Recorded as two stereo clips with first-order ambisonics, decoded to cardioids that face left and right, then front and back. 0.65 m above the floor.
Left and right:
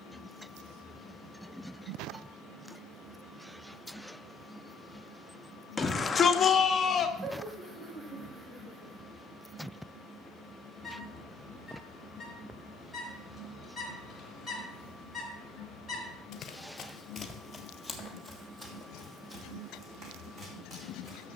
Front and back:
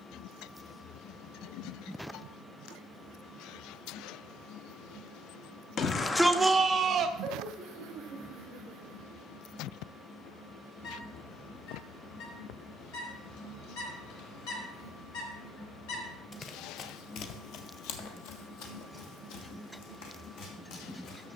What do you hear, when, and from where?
5.8 s a shout: 20° left, 0.6 m; by 7.1 s 145° left, 0.7 m
7.2 s laughter: 145° right, 2 m
10.8 s a bird: 5° right, 3 m
16.3 s running footsteps: 65° left, 0.8 m; by 21.2 s 25° right, 3 m